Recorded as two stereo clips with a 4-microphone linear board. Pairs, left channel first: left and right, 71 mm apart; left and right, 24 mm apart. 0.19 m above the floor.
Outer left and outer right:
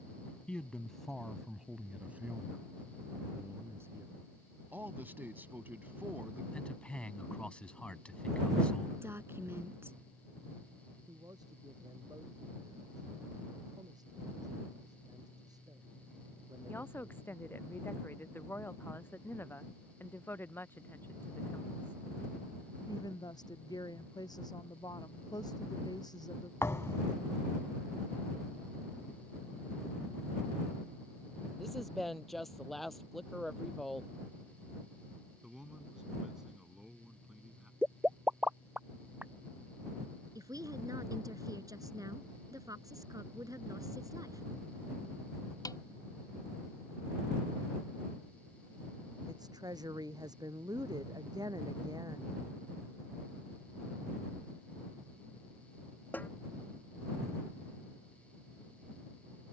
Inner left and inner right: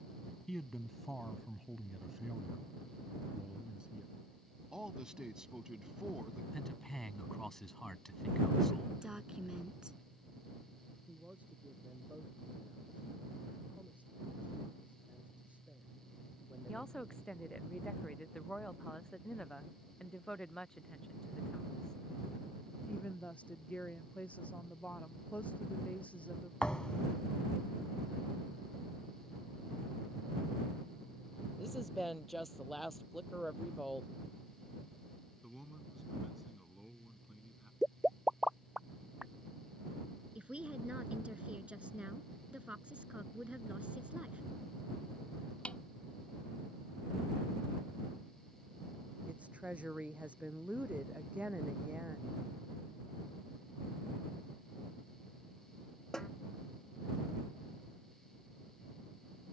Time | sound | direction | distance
0.5 | a man speaking | 15° left (ahead or behind) | ?
4.7 | a man speaking | 30° right (ahead or behind) | ?
6.5 | a man speaking | 15° left (ahead or behind) | ?
9.0 | a woman speaking | 35° right (ahead or behind) | ?
11.1 | a man speaking | 70° right (ahead or behind) | ?
16.7 | a woman speaking | 30° left (ahead or behind) | ?
22.9 | a woman speaking | 80° left | ?
26.6 | a thud | 40° left (ahead or behind) | ?
31.6 | a woman speaking | 5° left (ahead or behind) | ?
35.4 | a man speaking | 10° right (ahead or behind) | ?
37.8 | a pop | 20° right (ahead or behind) | ?
40.4 | a woman speaking | 60° right (ahead or behind) | ?
45.6 | a snare drum | 60° left (ahead or behind) | ?
49.3 | a woman speaking | 70° right (ahead or behind) | ?
56.1 | a snare drum | 25° left (ahead or behind) | ?